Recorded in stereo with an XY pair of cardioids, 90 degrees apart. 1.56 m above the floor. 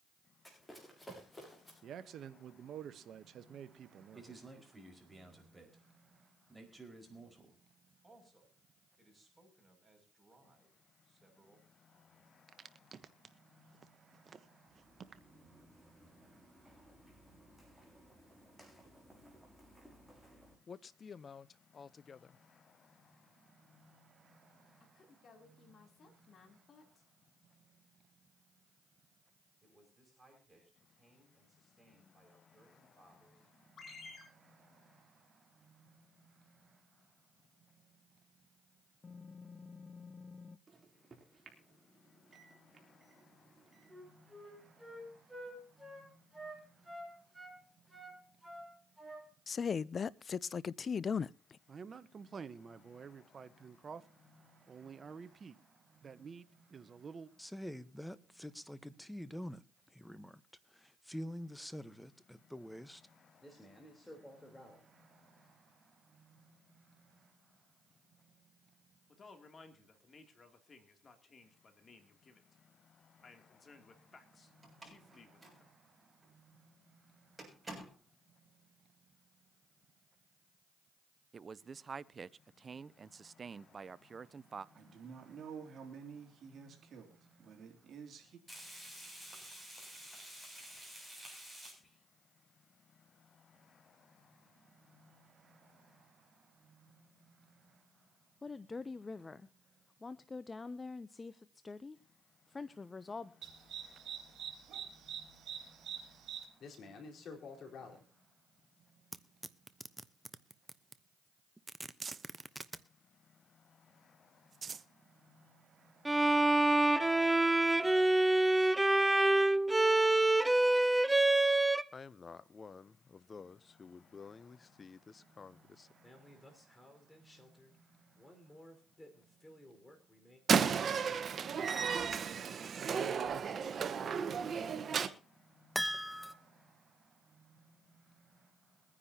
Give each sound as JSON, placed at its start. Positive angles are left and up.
{"t": 0.5, "sound": "running footsteps", "azimuth_deg": 10, "distance_m": 6.5}
{"t": 1.8, "sound": "a man speaking", "azimuth_deg": -70, "distance_m": 1.0}
{"t": 4.1, "sound": "a man speaking", "azimuth_deg": -15, "distance_m": 5.0}
{"t": 8.0, "sound": "a man speaking", "azimuth_deg": -15, "distance_m": 6.5}
{"t": 12.5, "sound": "a crack", "azimuth_deg": -45, "distance_m": 1.1}
{"t": 14.7, "sound": "footsteps", "azimuth_deg": 5, "distance_m": 6.0}
{"t": 20.7, "sound": "a man speaking", "azimuth_deg": 45, "distance_m": 0.8}
{"t": 24.8, "sound": "a woman speaking", "azimuth_deg": 55, "distance_m": 3.5}
{"t": 29.6, "sound": "a man speaking", "azimuth_deg": -15, "distance_m": 7.5}
{"t": 33.8, "sound": "a ringtone", "azimuth_deg": 50, "distance_m": 7.0}
{"t": 39.0, "sound": "typing on a keyboard", "azimuth_deg": 35, "distance_m": 1.0}
{"t": 40.7, "sound": "a microwave", "azimuth_deg": -35, "distance_m": 3.5}
{"t": 43.9, "sound": "a flute", "azimuth_deg": 0, "distance_m": 7.5}
{"t": 49.5, "sound": "a man speaking", "azimuth_deg": 45, "distance_m": 0.5}
{"t": 51.7, "sound": "a man speaking", "azimuth_deg": -45, "distance_m": 1.1}
{"t": 57.4, "sound": "a man speaking", "azimuth_deg": 5, "distance_m": 1.1}
{"t": 63.4, "sound": "a man speaking", "azimuth_deg": 15, "distance_m": 3.5}
{"t": 69.1, "sound": "a man speaking", "azimuth_deg": 40, "distance_m": 3.0}
{"t": 74.6, "sound": "a door slam", "azimuth_deg": -15, "distance_m": 7.0}
{"t": 81.3, "sound": "a man speaking", "azimuth_deg": -40, "distance_m": 0.6}
{"t": 84.8, "sound": "a man speaking", "azimuth_deg": -60, "distance_m": 3.0}
{"t": 88.5, "sound": "frying", "azimuth_deg": 5, "distance_m": 7.5}
{"t": 91.8, "sound": "whispering", "azimuth_deg": 25, "distance_m": 5.0}
{"t": 98.4, "sound": "a woman speaking", "azimuth_deg": 30, "distance_m": 0.6}
{"t": 103.4, "sound": "a dog barking", "azimuth_deg": -70, "distance_m": 3.5}
{"t": 106.6, "sound": "a man speaking", "azimuth_deg": 65, "distance_m": 4.0}
{"t": 109.1, "sound": "tearing paper", "azimuth_deg": -10, "distance_m": 0.9}
{"t": 112.0, "sound": "crumpling", "azimuth_deg": -40, "distance_m": 0.7}
{"t": 116.0, "sound": "a violin", "azimuth_deg": -10, "distance_m": 0.6}
{"t": 121.9, "sound": "a man speaking", "azimuth_deg": 40, "distance_m": 0.7}
{"t": 126.0, "sound": "a man speaking", "azimuth_deg": 15, "distance_m": 5.0}
{"t": 130.5, "sound": "a door slam", "azimuth_deg": -55, "distance_m": 1.1}
{"t": 135.8, "sound": "a chime", "azimuth_deg": 0, "distance_m": 1.0}